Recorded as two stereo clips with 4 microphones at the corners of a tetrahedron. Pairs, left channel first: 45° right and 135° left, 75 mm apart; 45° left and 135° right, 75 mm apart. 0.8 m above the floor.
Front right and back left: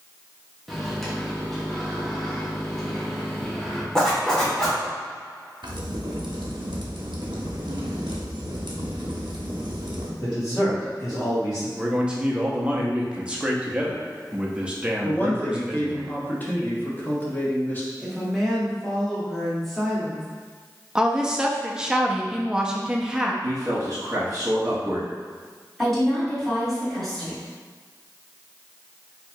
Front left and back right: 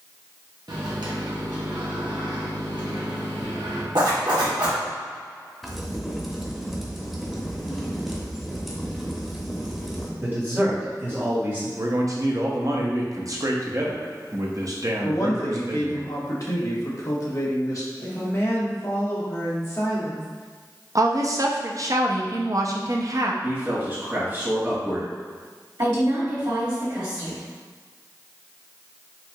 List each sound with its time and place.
0.7 s a microwave: 135° right, 0.8 m
4.0 s a zipper: 125° right, 1.2 m
5.6 s a crack: 135° left, 0.6 m
10.2 s a man speaking: 80° right, 1.7 m
11.8 s a man speaking: 155° right, 0.7 m
15.0 s a man speaking: 15° left, 0.9 m
18.0 s a woman speaking: 40° left, 1.2 m
20.9 s a woman speaking: 150° right, 0.5 m
23.4 s a man speaking: straight behind, 1.4 m
25.8 s a woman speaking: 130° right, 1.9 m